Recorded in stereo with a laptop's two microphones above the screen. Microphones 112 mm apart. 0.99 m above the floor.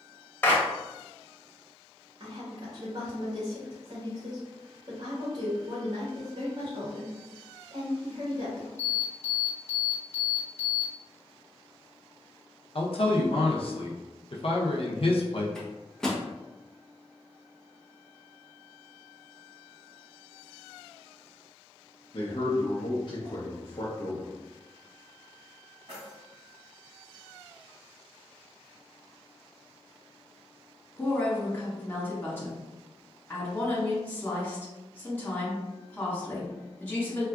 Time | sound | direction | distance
0.4 | a clap | 20° left (ahead or behind) | 0.9 m
2.2 | a woman speaking | 45° right (ahead or behind) | 1.4 m
8.8 | an alarm | 65° left (ahead or behind) | 1.3 m
12.8 | a man speaking | 55° left (ahead or behind) | 0.6 m
15.6 | a microwave | 5° left (ahead or behind) | 0.8 m
22.1 | a man speaking | 40° left (ahead or behind) | 0.7 m
25.9 | keys jangling | 50° right (ahead or behind) | 1.9 m
31.0 | a woman speaking | 15° left (ahead or behind) | 1.6 m